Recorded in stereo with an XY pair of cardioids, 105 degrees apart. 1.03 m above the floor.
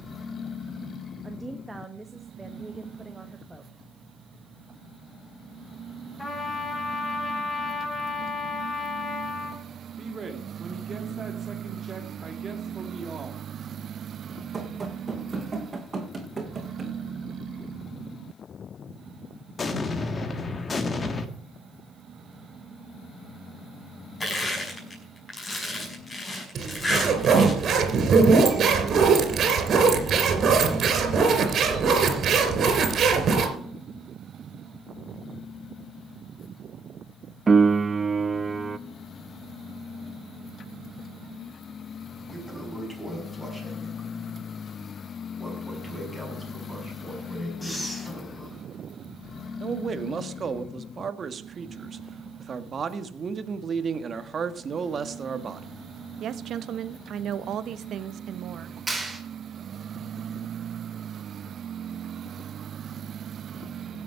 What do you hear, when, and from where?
1.2 s a woman speaking: 10° right, 1.3 m
6.2 s a trumpet: 25° left, 6.5 m
10.0 s a man speaking: 35° right, 1.8 m
14.5 s running footsteps: 25° right, 3.5 m
19.6 s an explosion: 40° left, 1.7 m
24.2 s crushing: 25° left, 5.5 m
26.6 s a zipper: 55° right, 3.5 m
37.5 s a piano: 25° right, 0.7 m
42.3 s a toilet flushing: 10° left, 6 m
47.6 s breathing: 15° left, 4.5 m
49.6 s a man speaking: 40° right, 1.4 m
56.2 s a woman speaking: 65° right, 1.0 m
58.9 s a clap: 15° right, 4 m